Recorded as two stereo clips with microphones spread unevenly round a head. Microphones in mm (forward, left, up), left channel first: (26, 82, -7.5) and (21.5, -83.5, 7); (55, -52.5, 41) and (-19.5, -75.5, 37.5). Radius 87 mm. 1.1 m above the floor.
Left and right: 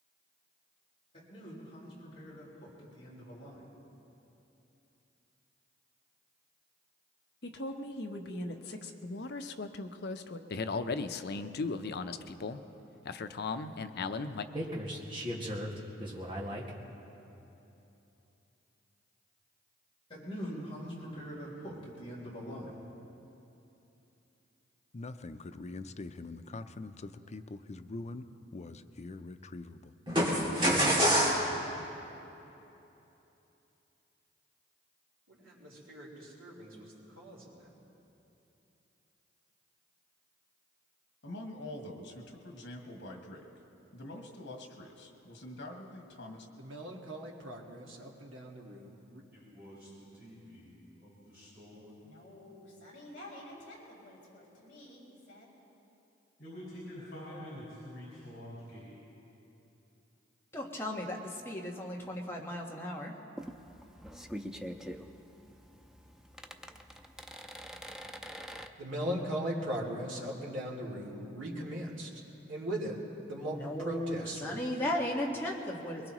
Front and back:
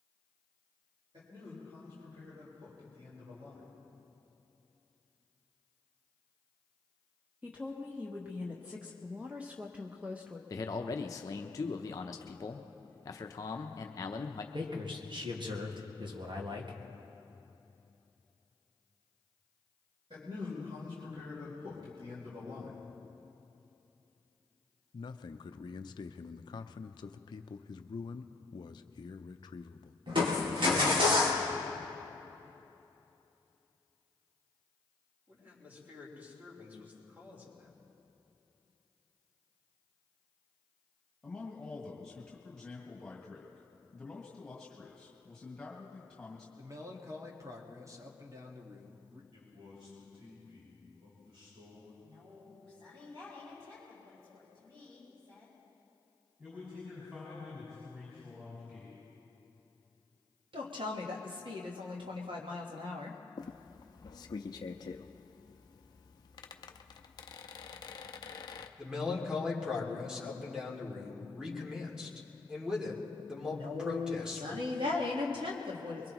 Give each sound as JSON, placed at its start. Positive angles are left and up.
{"t": 1.1, "sound": "a man speaking", "azimuth_deg": 150, "distance_m": 6.5}
{"t": 7.4, "sound": "a woman speaking", "azimuth_deg": 120, "distance_m": 1.1}
{"t": 9.0, "sound": "a woman speaking", "azimuth_deg": 120, "distance_m": 0.7}
{"t": 10.5, "sound": "a man speaking", "azimuth_deg": 70, "distance_m": 0.7}
{"t": 14.5, "sound": "a man speaking", "azimuth_deg": -155, "distance_m": 1.9}
{"t": 20.1, "sound": "a man speaking", "azimuth_deg": 150, "distance_m": 3.5}
{"t": 24.9, "sound": "a man speaking", "azimuth_deg": 45, "distance_m": 0.6}
{"t": 30.1, "sound": "crushing", "azimuth_deg": -160, "distance_m": 2.5}
{"t": 35.3, "sound": "a man speaking", "azimuth_deg": -95, "distance_m": 4.0}
{"t": 41.2, "sound": "a man speaking", "azimuth_deg": 100, "distance_m": 1.8}
{"t": 46.6, "sound": "a man speaking", "azimuth_deg": -115, "distance_m": 1.8}
{"t": 49.3, "sound": "a man speaking", "azimuth_deg": -170, "distance_m": 5.5}
{"t": 52.0, "sound": "a woman speaking", "azimuth_deg": 140, "distance_m": 6.0}
{"t": 56.4, "sound": "a man speaking", "azimuth_deg": 125, "distance_m": 5.5}
{"t": 60.5, "sound": "a woman speaking", "azimuth_deg": 165, "distance_m": 1.3}
{"t": 63.4, "sound": "a squeak", "azimuth_deg": -5, "distance_m": 0.7}
{"t": 68.8, "sound": "a man speaking", "azimuth_deg": -80, "distance_m": 2.5}
{"t": 73.5, "sound": "a woman speaking", "azimuth_deg": 170, "distance_m": 1.7}